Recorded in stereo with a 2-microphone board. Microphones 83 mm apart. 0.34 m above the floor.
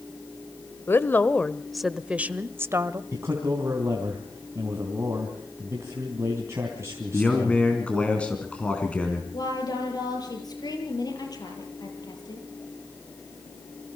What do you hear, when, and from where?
0.9 s a woman speaking: 30° left (ahead or behind), 1.1 m; by 3.0 s 40° right (ahead or behind), 1.2 m
3.1 s a man speaking: 35° right (ahead or behind), 3.5 m
7.1 s a man speaking: 15° left (ahead or behind), 3.5 m
9.3 s a woman speaking: 55° left (ahead or behind), 6.5 m